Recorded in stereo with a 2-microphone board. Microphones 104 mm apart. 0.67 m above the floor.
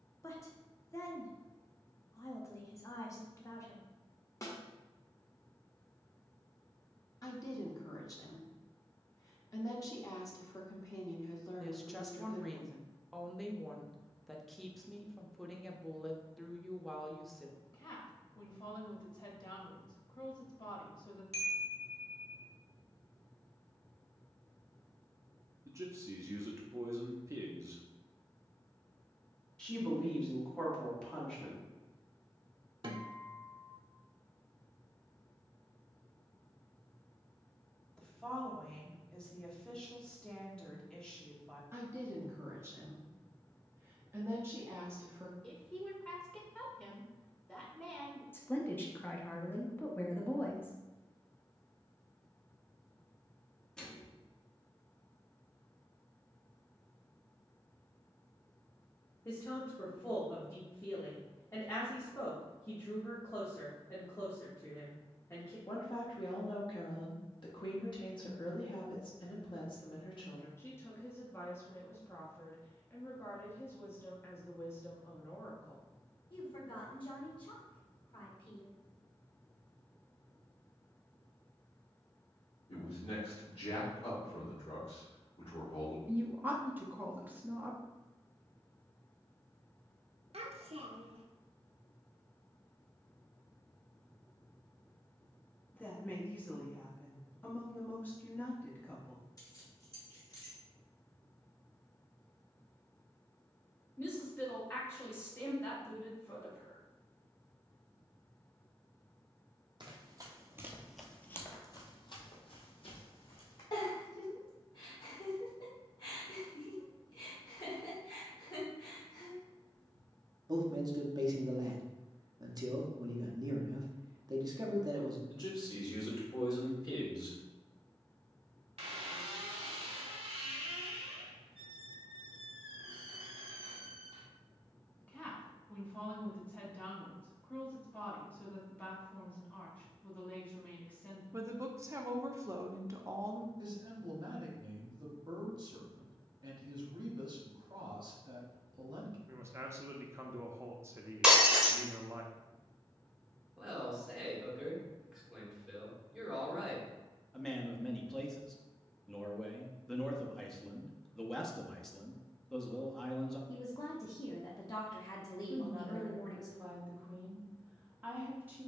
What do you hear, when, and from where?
0.2 s a woman speaking: 30° left (ahead or behind), 0.7 m
4.4 s a snare drum: 30° left (ahead or behind), 0.6 m
7.2 s a woman speaking: 35° left (ahead or behind), 0.7 m
11.6 s a woman speaking: centre (ahead or behind), 0.6 m
17.7 s a woman speaking: 40° left (ahead or behind), 0.9 m
21.3 s a chime: 80° right, 0.8 m
25.6 s a man speaking: 30° right (ahead or behind), 0.5 m
29.6 s a woman speaking: 5° left (ahead or behind), 1.6 m
32.8 s a guitar: 55° right (ahead or behind), 0.7 m
38.0 s a woman speaking: 5° left (ahead or behind), 1.0 m
41.7 s a woman speaking: 25° right (ahead or behind), 0.8 m
45.4 s a woman speaking: 15° left (ahead or behind), 0.7 m
48.3 s a woman speaking: 20° left (ahead or behind), 0.7 m
53.8 s a microwave: 5° left (ahead or behind), 0.9 m
59.2 s a woman speaking: 30° left (ahead or behind), 1.1 m
65.7 s a woman speaking: 50° left (ahead or behind), 0.8 m
70.6 s a woman speaking: 25° left (ahead or behind), 0.8 m
76.3 s a woman speaking: 50° left (ahead or behind), 1.5 m
82.7 s a man speaking: 65° left (ahead or behind), 1.5 m
86.1 s a woman speaking: 20° right (ahead or behind), 0.7 m
90.3 s a child speaking: 70° right (ahead or behind), 0.8 m
95.7 s a woman speaking: 15° left (ahead or behind), 1.0 m
99.4 s keys jangling: 35° left (ahead or behind), 1.3 m
104.0 s a woman speaking: 20° left (ahead or behind), 1.3 m
109.8 s running footsteps: 45° right (ahead or behind), 1.1 m; by 113.6 s 70° left (ahead or behind), 1.9 m
113.7 s a giggle: 50° left (ahead or behind), 1.5 m
120.5 s a man speaking: 40° right (ahead or behind), 0.7 m
125.3 s a man speaking: 40° left (ahead or behind), 1.6 m
128.8 s a squeak: 65° right (ahead or behind), 1.1 m
135.0 s a woman speaking: 15° left (ahead or behind), 1.1 m
141.3 s a woman speaking: 30° right (ahead or behind), 0.5 m
143.6 s a man speaking: 45° right (ahead or behind), 0.9 m
149.3 s a man speaking: 25° right (ahead or behind), 0.5 m
151.2 s breaking glass: 5° right (ahead or behind), 1.1 m
153.6 s a man speaking: 5° right (ahead or behind), 1.5 m
157.3 s a man speaking: 5° left (ahead or behind), 0.6 m
163.5 s a woman speaking: 35° left (ahead or behind), 0.6 m
165.5 s a woman speaking: 15° right (ahead or behind), 1.1 m